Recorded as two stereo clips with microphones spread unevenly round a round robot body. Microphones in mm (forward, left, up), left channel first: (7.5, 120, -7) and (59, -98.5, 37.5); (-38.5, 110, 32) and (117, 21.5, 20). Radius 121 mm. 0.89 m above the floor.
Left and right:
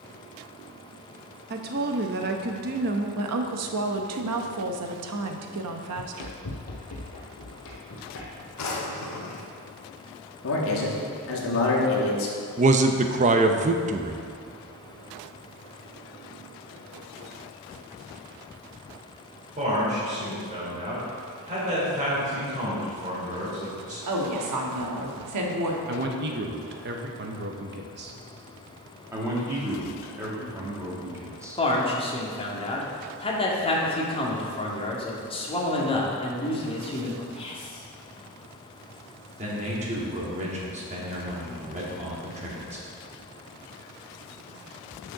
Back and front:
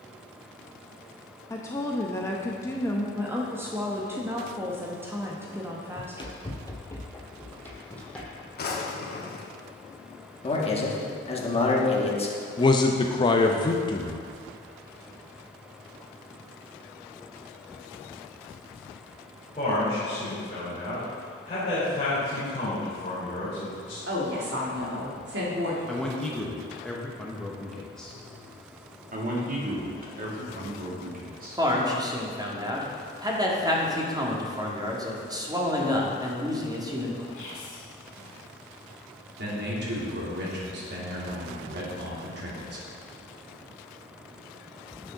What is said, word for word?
I told her that I could do no more. My uncle swallowed two mouthfuls at a time to get on faster. Nor is it, as the modern idiots. Was it the cry of victory? Barnes, she soon found out, had that faculty come from her. Oh, yes, I know. Said one. I went eagerly to every unbroken case. I went eagerly to every unbroken case. Barnes, she soon found out, had that faculty come to farmyards of swallowing up and losing its human. Yes. Then they too were originally spent their money in red long trinkets.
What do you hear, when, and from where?
1.5 s a woman speaking: 130° right, 0.7 m
3.2 s a woman speaking: 110° right, 0.8 m
6.0 s running footsteps: 95° left, 1.5 m; by 8.5 s 65° left, 2.5 m
8.6 s a drawer: 115° left, 1.3 m
10.4 s a man speaking: 95° left, 1.9 m
12.6 s a man speaking: 140° right, 0.5 m
19.6 s a man speaking: 140° right, 3.5 m
24.1 s a woman speaking: 70° right, 1.6 m
25.9 s a man speaking: 120° right, 0.9 m
29.1 s a man speaking: 5° left, 2.5 m
31.6 s a man speaking: 40° left, 2.0 m
37.3 s whispering: 170° left, 2 m
39.4 s a man speaking: 15° right, 2.5 m